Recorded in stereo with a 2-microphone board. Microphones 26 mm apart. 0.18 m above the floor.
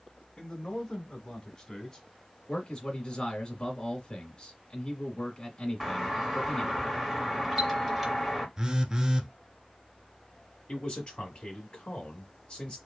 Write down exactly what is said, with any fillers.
In the northern Atlantic states, work is what he desires above all things, and he will work at anything for anyone. It was a truncated cone, since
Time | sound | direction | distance
0.4 | a man speaking | 20° left (ahead or behind) | 1.7 m
2.5 | a man speaking | 20° left (ahead or behind) | 1.5 m
5.8 | a doorbell | 15° right (ahead or behind) | 1.7 m
8.6 | a phone buzzing | 25° right (ahead or behind) | 0.6 m
10.7 | a man speaking | 30° left (ahead or behind) | 1.5 m